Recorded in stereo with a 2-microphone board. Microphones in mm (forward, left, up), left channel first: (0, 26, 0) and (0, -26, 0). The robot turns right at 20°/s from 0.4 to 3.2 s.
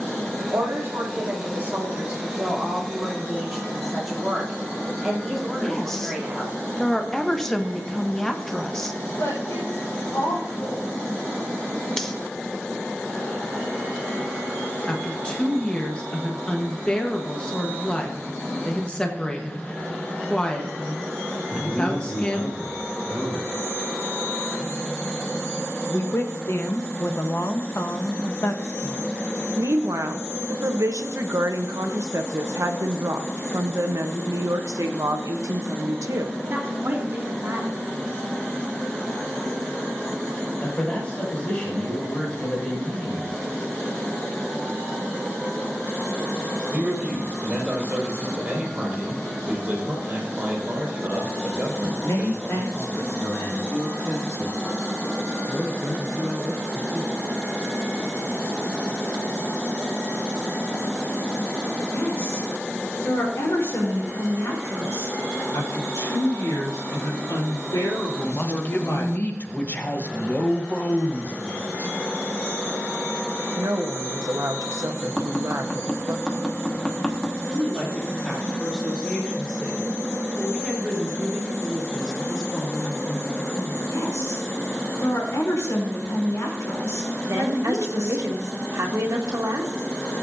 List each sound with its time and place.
0.5 s a woman speaking: 55° right, 3 m; by 6.6 s straight ahead, 3 m
5.6 s a woman speaking: 10° left (ahead or behind), 1.1 m
9.2 s a woman speaking: 85° left, 4.5 m
12.0 s cutlery clinking: 10° left (ahead or behind), 0.8 m
14.9 s a woman speaking: 20° left (ahead or behind), 1.2 m
21.5 s a man speaking: 15° left (ahead or behind), 4.5 m
25.9 s a woman speaking: 55° left (ahead or behind), 1.1 m
29.6 s a woman speaking: 85° right, 1.1 m
36.5 s a woman speaking: 50° right (ahead or behind), 2.5 m
40.6 s a man speaking: 20° left (ahead or behind), 6 m
46.7 s a man speaking: 25° right (ahead or behind), 5.5 m
52.0 s a man speaking: 60° left (ahead or behind), 3 m
55.5 s a man speaking: 30° left (ahead or behind), 0.9 m
61.9 s a woman speaking: 55° left (ahead or behind), 4 m
65.5 s a woman speaking: 85° left, 4 m
68.2 s a man speaking: 35° left (ahead or behind), 1.2 m
73.6 s a woman speaking: 70° right (ahead or behind), 1.2 m
75.2 s tapping: 15° left (ahead or behind), 1.6 m
77.5 s a woman speaking: 15° left (ahead or behind), 3 m
83.9 s a woman speaking: 65° left (ahead or behind), 3.5 m
87.2 s a woman speaking: 70° right (ahead or behind), 2 m